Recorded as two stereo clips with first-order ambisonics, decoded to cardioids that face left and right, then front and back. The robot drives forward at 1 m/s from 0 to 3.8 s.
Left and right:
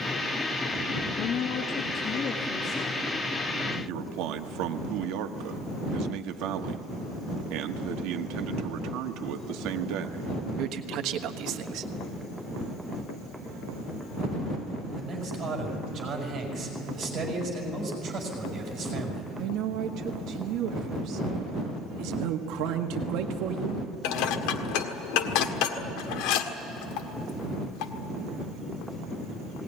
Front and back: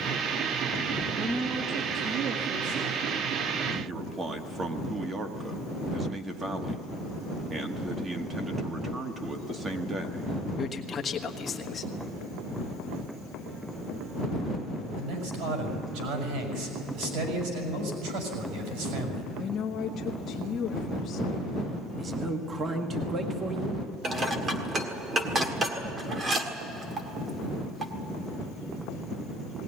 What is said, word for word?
He replied from Huiarca, his native valley, and that he intended to return to it the same day. You're too touchy about these things. The next autumn, John Hanks, the steadiest and most trustworthy of his family. I know I took to you at first. Is no crime too great for you?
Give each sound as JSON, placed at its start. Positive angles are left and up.
{"t": 1.2, "sound": "a woman speaking", "azimuth_deg": 90, "distance_m": 1.1}
{"t": 3.9, "sound": "a man speaking", "azimuth_deg": -110, "distance_m": 1.5}
{"t": 10.6, "sound": "a man speaking", "azimuth_deg": -65, "distance_m": 1.3}
{"t": 14.9, "sound": "a man speaking", "azimuth_deg": -150, "distance_m": 6.0}
{"t": 19.4, "sound": "a woman speaking", "azimuth_deg": -55, "distance_m": 1.2}
{"t": 22.0, "sound": "a man speaking", "azimuth_deg": -115, "distance_m": 1.4}
{"t": 24.0, "sound": "dishes clattering", "azimuth_deg": 110, "distance_m": 1.6}